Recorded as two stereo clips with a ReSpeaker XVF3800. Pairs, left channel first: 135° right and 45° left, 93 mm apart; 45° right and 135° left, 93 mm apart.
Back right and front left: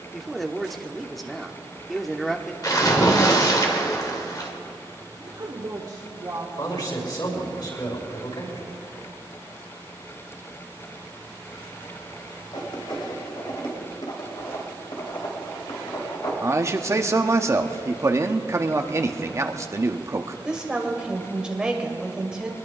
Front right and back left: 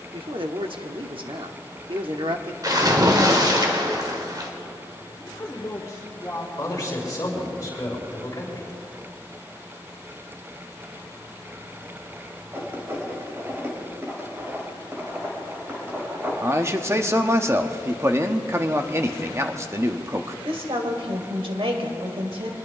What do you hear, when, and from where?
0.1 s a man speaking: 135° left, 1.2 m
2.6 s a splash: straight behind, 1.9 m
5.2 s a woman speaking: 5° left, 1.6 m
6.6 s a man speaking: 100° right, 6 m
12.5 s writing: 165° right, 3.5 m
16.4 s a man speaking: 90° left, 1.0 m
20.4 s a woman speaking: 125° left, 2.5 m